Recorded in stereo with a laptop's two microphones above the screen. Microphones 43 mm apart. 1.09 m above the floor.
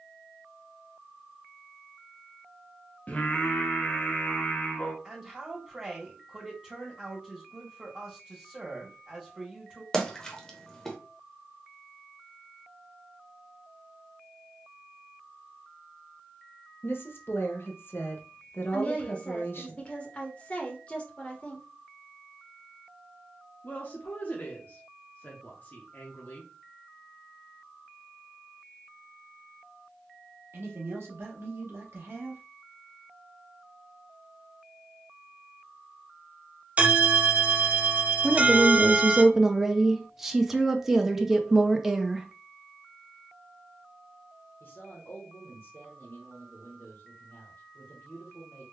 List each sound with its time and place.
3.1 s singing: 35° left (ahead or behind), 0.6 m
5.0 s a man speaking: 20° right (ahead or behind), 1.8 m
9.9 s a splash: 15° left (ahead or behind), 0.8 m
16.8 s a woman speaking: 60° left (ahead or behind), 0.7 m
18.7 s a woman speaking: 30° left (ahead or behind), 1.2 m
23.6 s a woman speaking: 45° left (ahead or behind), 0.8 m
30.5 s a man speaking: 70° right (ahead or behind), 1.0 m
36.8 s a bell: 30° right (ahead or behind), 0.6 m
38.2 s a woman speaking: 5° right (ahead or behind), 0.7 m
44.6 s a man speaking: 65° left (ahead or behind), 1.3 m